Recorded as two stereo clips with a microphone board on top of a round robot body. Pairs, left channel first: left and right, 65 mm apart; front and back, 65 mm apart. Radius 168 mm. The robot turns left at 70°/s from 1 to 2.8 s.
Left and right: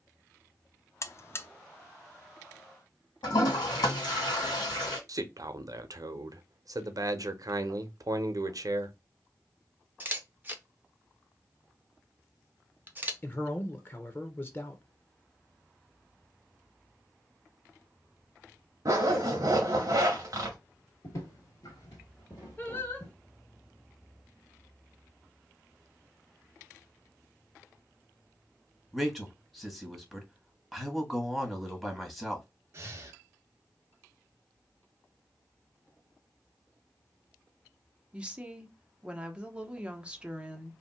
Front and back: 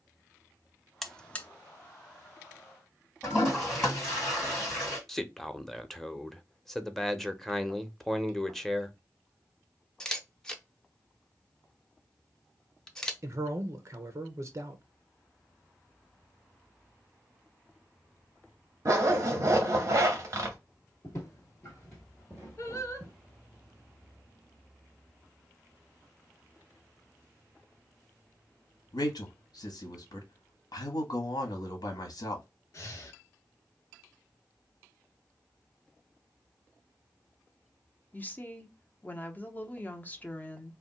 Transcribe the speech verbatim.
"Sit down there, Toad," said the Badger kindly, pointing to a chair. In her own look, however, was doubt. "Rachel," Sissy whispered, "I will go on a little by myself." "You see, when I was a little youngster and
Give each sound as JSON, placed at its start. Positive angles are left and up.
{"t": 1.0, "sound": "a buzzer", "azimuth_deg": 85, "distance_m": 0.6}
{"t": 3.2, "sound": "a toilet flushing", "azimuth_deg": 80, "distance_m": 1.8}
{"t": 5.1, "sound": "a man speaking", "azimuth_deg": -85, "distance_m": 0.8}
{"t": 10.0, "sound": "a camera shutter", "azimuth_deg": -70, "distance_m": 1.0}
{"t": 13.2, "sound": "a man speaking", "azimuth_deg": 145, "distance_m": 0.7}
{"t": 18.9, "sound": "a zipper", "azimuth_deg": -140, "distance_m": 0.5}
{"t": 21.0, "sound": "footsteps", "azimuth_deg": 55, "distance_m": 1.2}
{"t": 22.6, "sound": "singing", "azimuth_deg": 35, "distance_m": 1.1}
{"t": 28.9, "sound": "a man speaking", "azimuth_deg": 0, "distance_m": 1.4}
{"t": 32.7, "sound": "breathing", "azimuth_deg": -40, "distance_m": 0.6}
{"t": 38.1, "sound": "a woman speaking", "azimuth_deg": -30, "distance_m": 1.0}